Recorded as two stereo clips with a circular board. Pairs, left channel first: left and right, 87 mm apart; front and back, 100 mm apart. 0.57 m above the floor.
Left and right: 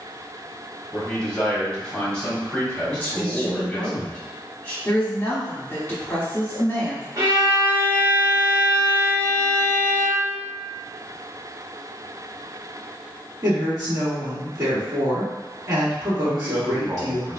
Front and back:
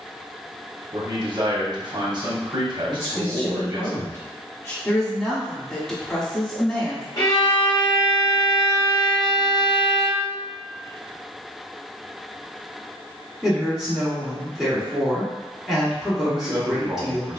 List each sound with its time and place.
0.9 s a man speaking: 170° left, 1.3 m
2.9 s a man speaking: 40° left, 1.4 m
4.8 s a woman speaking: 75° left, 1.2 m
7.2 s a violin: 45° right, 0.8 m
13.4 s a woman speaking: 95° right, 1.2 m
16.2 s a man speaking: 140° right, 1.7 m